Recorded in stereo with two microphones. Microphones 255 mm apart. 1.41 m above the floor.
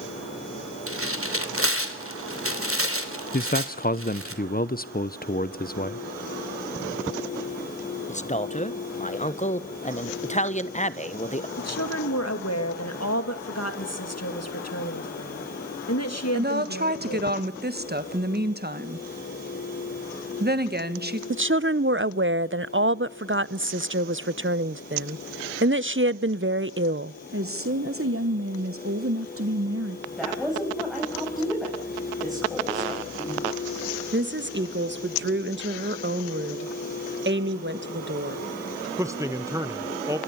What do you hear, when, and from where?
0.9 s tearing paper: 60° right (ahead or behind), 3 m
3.3 s a man speaking: 35° left (ahead or behind), 0.6 m
8.1 s a man speaking: 30° left (ahead or behind), 1.1 m
11.6 s a woman speaking: 75° left (ahead or behind), 2.5 m
16.3 s a woman speaking: 40° right (ahead or behind), 1.7 m
21.3 s a woman speaking: 50° right (ahead or behind), 0.5 m
27.3 s a woman speaking: 55° right (ahead or behind), 1.2 m
30.1 s a woman speaking: centre (ahead or behind), 7 m
34.1 s a woman speaking: 45° right (ahead or behind), 1.5 m
39.0 s a man speaking: 10° right (ahead or behind), 0.7 m